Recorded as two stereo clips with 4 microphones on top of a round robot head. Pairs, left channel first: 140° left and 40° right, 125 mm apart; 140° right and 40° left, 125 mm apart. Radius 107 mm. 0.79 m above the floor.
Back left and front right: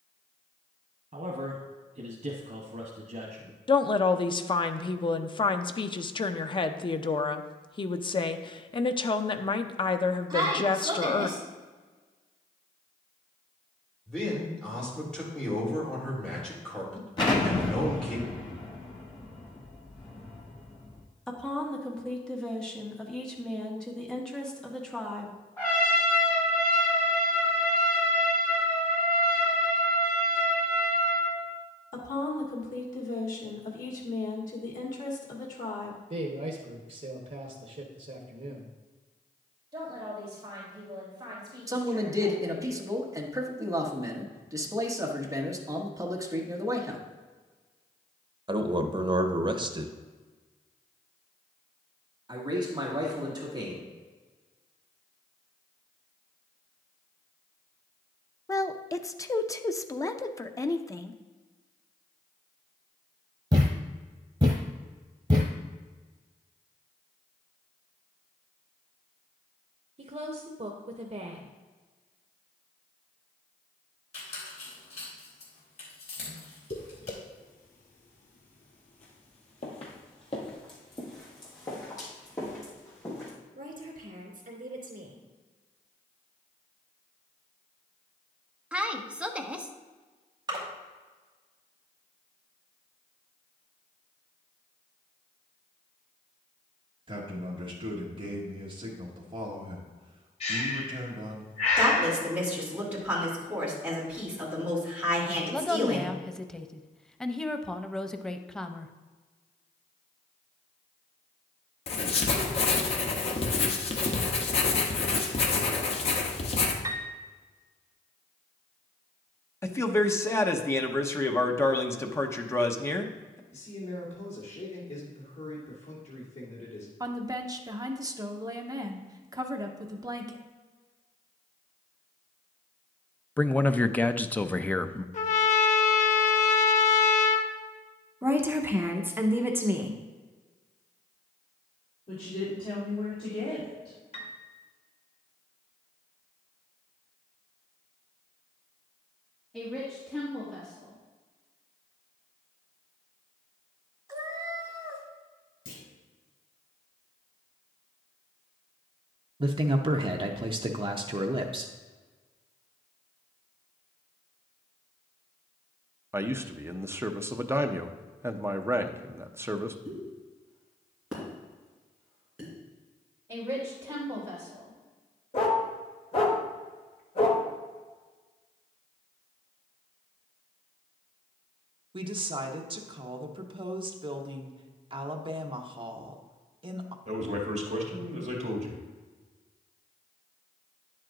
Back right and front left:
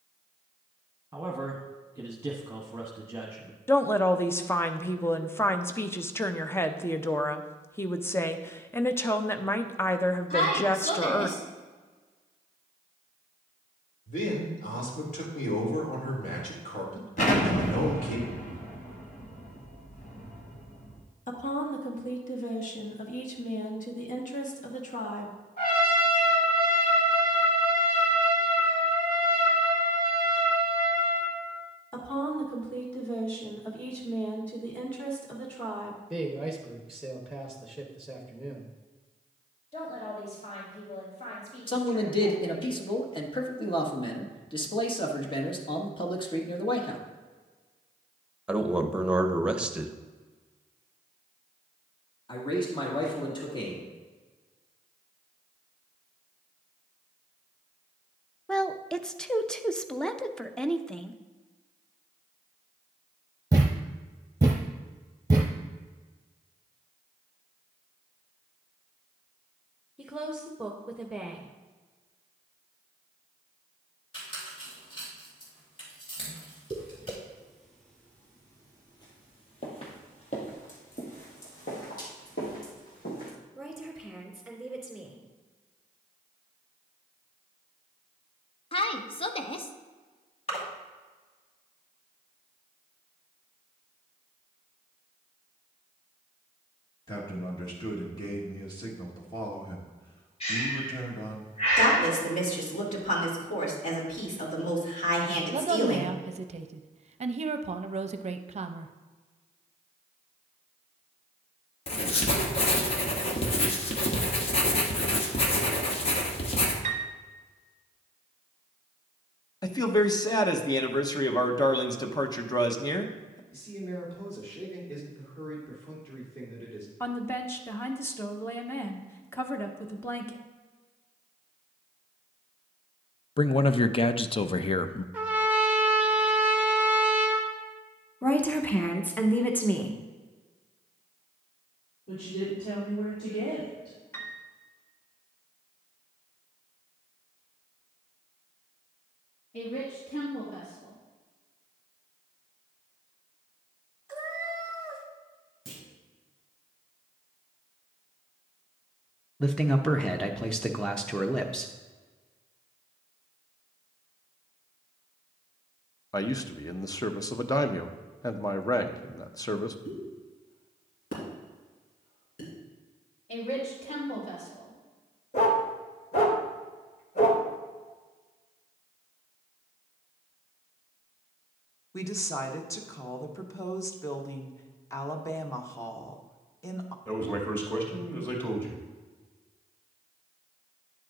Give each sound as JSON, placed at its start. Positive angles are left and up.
{"t": 1.1, "sound": "a man speaking", "azimuth_deg": -25, "distance_m": 1.0}
{"t": 3.7, "sound": "a woman speaking", "azimuth_deg": 160, "distance_m": 0.6}
{"t": 10.3, "sound": "a woman speaking", "azimuth_deg": -105, "distance_m": 3.5}
{"t": 14.1, "sound": "a man speaking", "azimuth_deg": -140, "distance_m": 3.0}
{"t": 17.2, "sound": "an explosion", "azimuth_deg": -165, "distance_m": 1.2}
{"t": 21.3, "sound": "a woman speaking", "azimuth_deg": -140, "distance_m": 1.5}
{"t": 25.6, "sound": "a trumpet", "azimuth_deg": -150, "distance_m": 4.0}
{"t": 31.9, "sound": "a woman speaking", "azimuth_deg": 145, "distance_m": 1.8}
{"t": 36.1, "sound": "a man speaking", "azimuth_deg": -45, "distance_m": 0.9}
{"t": 39.7, "sound": "a woman speaking", "azimuth_deg": -100, "distance_m": 3.0}
{"t": 41.7, "sound": "a man speaking", "azimuth_deg": -100, "distance_m": 1.4}
{"t": 48.5, "sound": "a man speaking", "azimuth_deg": -35, "distance_m": 0.9}
{"t": 52.3, "sound": "a man speaking", "azimuth_deg": -90, "distance_m": 1.8}
{"t": 58.5, "sound": "a woman speaking", "azimuth_deg": 145, "distance_m": 0.6}
{"t": 63.5, "sound": "a thud", "azimuth_deg": -10, "distance_m": 0.8}
{"t": 70.0, "sound": "a woman speaking", "azimuth_deg": -40, "distance_m": 0.9}
{"t": 74.1, "sound": "a squeak", "azimuth_deg": 175, "distance_m": 3.5}
{"t": 76.7, "sound": "footsteps", "azimuth_deg": 115, "distance_m": 1.6}
{"t": 83.5, "sound": "a woman speaking", "azimuth_deg": -45, "distance_m": 2.5}
{"t": 88.7, "sound": "a woman speaking", "azimuth_deg": -120, "distance_m": 0.9}
{"t": 90.5, "sound": "a splash", "azimuth_deg": -100, "distance_m": 2.0}
{"t": 97.1, "sound": "a man speaking", "azimuth_deg": -85, "distance_m": 1.5}
{"t": 100.4, "sound": "breathing", "azimuth_deg": 180, "distance_m": 1.9}
{"t": 101.8, "sound": "a woman speaking", "azimuth_deg": -120, "distance_m": 3.0}
{"t": 105.5, "sound": "a woman speaking", "azimuth_deg": 55, "distance_m": 0.6}
{"t": 111.9, "sound": "writing", "azimuth_deg": 180, "distance_m": 1.0}
{"t": 116.8, "sound": "a piano", "azimuth_deg": 15, "distance_m": 0.8}
{"t": 119.6, "sound": "a man speaking", "azimuth_deg": -170, "distance_m": 0.9}
{"t": 123.5, "sound": "a man speaking", "azimuth_deg": 155, "distance_m": 2.5}
{"t": 127.0, "sound": "a woman speaking", "azimuth_deg": -80, "distance_m": 0.9}
{"t": 133.4, "sound": "a man speaking", "azimuth_deg": -150, "distance_m": 0.5}
{"t": 135.1, "sound": "a trumpet", "azimuth_deg": 120, "distance_m": 0.9}
{"t": 138.2, "sound": "a woman speaking", "azimuth_deg": -80, "distance_m": 0.9}
{"t": 142.1, "sound": "a woman speaking", "azimuth_deg": -175, "distance_m": 3.0}
{"t": 144.1, "sound": "a piano", "azimuth_deg": 155, "distance_m": 1.6}
{"t": 149.5, "sound": "a woman speaking", "azimuth_deg": -135, "distance_m": 1.9}
{"t": 154.1, "sound": "a cat meowing", "azimuth_deg": -5, "distance_m": 0.6}
{"t": 155.7, "sound": "a clunk", "azimuth_deg": 135, "distance_m": 3.0}
{"t": 159.4, "sound": "a man speaking", "azimuth_deg": -55, "distance_m": 0.6}
{"t": 166.1, "sound": "a man speaking", "azimuth_deg": -100, "distance_m": 0.7}
{"t": 169.8, "sound": "a pop", "azimuth_deg": -125, "distance_m": 3.0}
{"t": 173.3, "sound": "a woman speaking", "azimuth_deg": -110, "distance_m": 4.0}
{"t": 175.3, "sound": "a dog barking", "azimuth_deg": -175, "distance_m": 1.0}
{"t": 181.9, "sound": "a woman speaking", "azimuth_deg": -75, "distance_m": 1.1}
{"t": 187.1, "sound": "a man speaking", "azimuth_deg": -65, "distance_m": 2.5}